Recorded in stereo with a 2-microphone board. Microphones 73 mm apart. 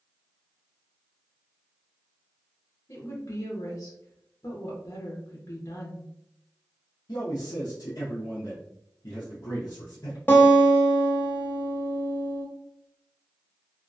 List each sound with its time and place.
2.9 s a woman speaking: 55° left (ahead or behind), 0.6 m
7.1 s a man speaking: 70° left (ahead or behind), 0.6 m
10.3 s a guitar: 30° left (ahead or behind), 0.6 m